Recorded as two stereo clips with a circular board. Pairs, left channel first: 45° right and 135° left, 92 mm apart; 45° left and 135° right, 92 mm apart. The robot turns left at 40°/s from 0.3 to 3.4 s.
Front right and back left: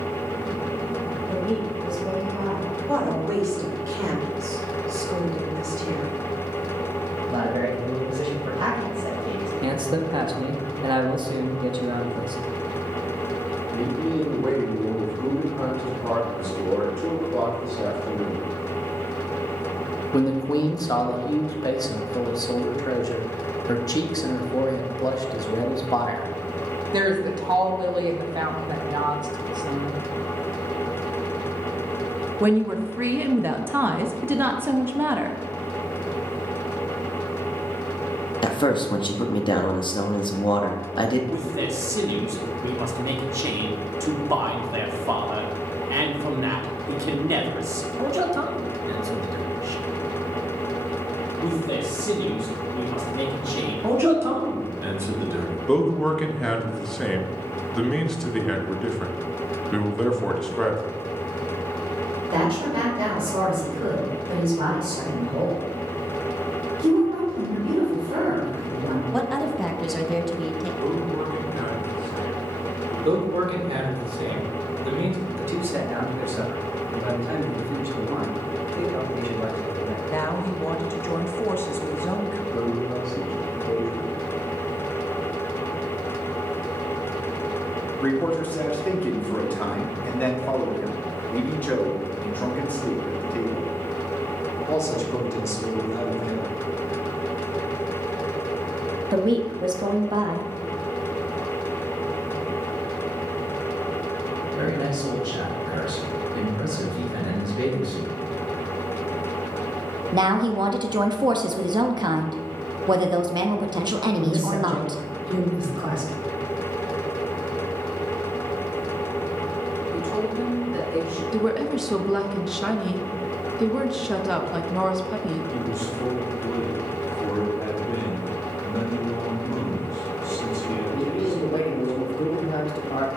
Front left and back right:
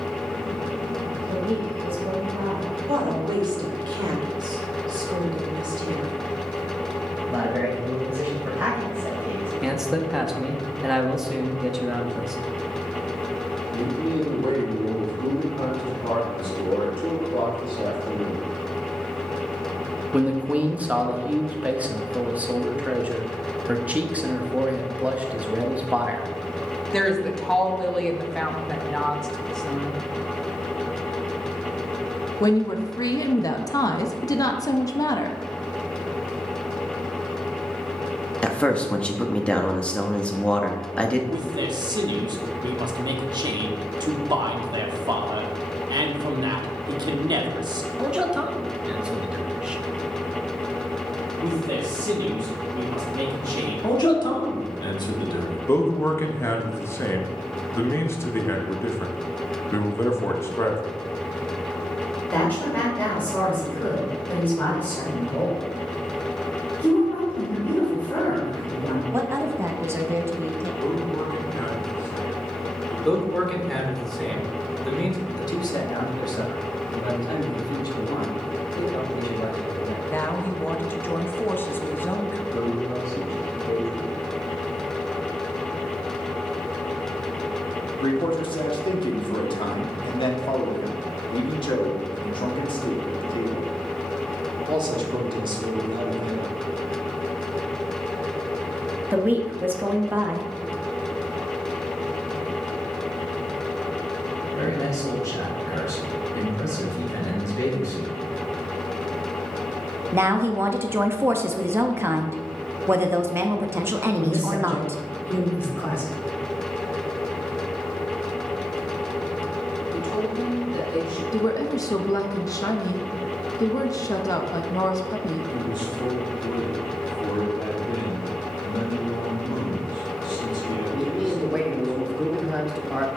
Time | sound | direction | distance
1.3 | a woman speaking | 120° right | 3 m
2.9 | a woman speaking | 150° right | 2.5 m
7.3 | a man speaking | 160° left | 3.5 m
9.6 | a man speaking | 140° left | 1.2 m
13.7 | a man speaking | 70° left | 4 m
20.1 | a man speaking | 65° right | 0.9 m
26.9 | a woman speaking | 130° left | 1.1 m
32.4 | a woman speaking | 75° left | 0.7 m
38.4 | a man speaking | 30° right | 0.9 m
41.3 | a man speaking | 170° right | 1.3 m
48.0 | a man speaking | 155° left | 1.0 m
51.4 | a man speaking | 90° right | 1.6 m
53.8 | a man speaking | 75° left | 1.9 m
55.7 | a man speaking | 30° left | 1.0 m
62.3 | a woman speaking | 115° left | 2.5 m
69.1 | a woman speaking | 135° right | 0.9 m
70.8 | a man speaking | 105° left | 3 m
73.0 | a man speaking | 130° left | 1.9 m
75.3 | a man speaking | 75° left | 1.6 m
80.1 | a woman speaking | 5° right | 0.9 m
82.5 | a man speaking | 5° right | 1.3 m
88.0 | a man speaking | 25° left | 1.5 m
94.7 | a man speaking | 105° right | 1.6 m
99.1 | a woman speaking | 160° left | 1.0 m
104.6 | a man speaking | 100° left | 4 m
110.1 | a woman speaking | 165° left | 0.7 m
114.2 | a man speaking | 110° left | 2.5 m
119.9 | a woman speaking | 65° left | 2.5 m
121.3 | a woman speaking | 50° left | 0.7 m
125.5 | a man speaking | 10° left | 1.7 m
130.9 | a man speaking | 50° right | 1.6 m